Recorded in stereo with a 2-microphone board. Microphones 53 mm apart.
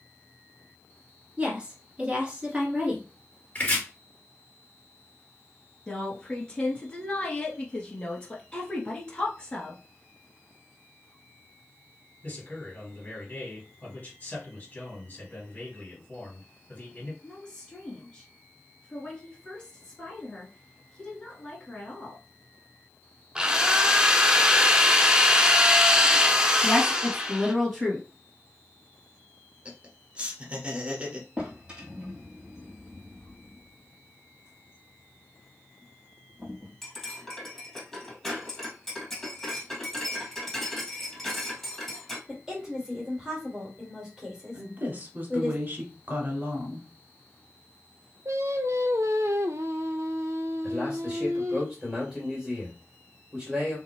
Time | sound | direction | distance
1.4 | a woman speaking | 20° right (ahead or behind) | 1.7 m
3.5 | chopping | 25° left (ahead or behind) | 2.5 m
5.9 | a woman speaking | 20° left (ahead or behind) | 1.5 m
12.2 | a man speaking | 30° left (ahead or behind) | 2.5 m
17.2 | a woman speaking | 15° left (ahead or behind) | 1.8 m
23.4 | a drill | 15° right (ahead or behind) | 0.6 m
26.6 | a woman speaking | 5° left (ahead or behind) | 2.0 m
29.6 | laughter | 25° right (ahead or behind) | 1.2 m
31.4 | a drawer | 20° right (ahead or behind) | 1.4 m
36.8 | cutlery clinking | 5° left (ahead or behind) | 1.8 m
42.3 | a woman speaking | 15° right (ahead or behind) | 2.5 m
44.5 | a woman speaking | 40° right (ahead or behind) | 1.4 m
48.2 | singing | 65° right (ahead or behind) | 0.6 m
50.6 | a man speaking | 15° right (ahead or behind) | 2.5 m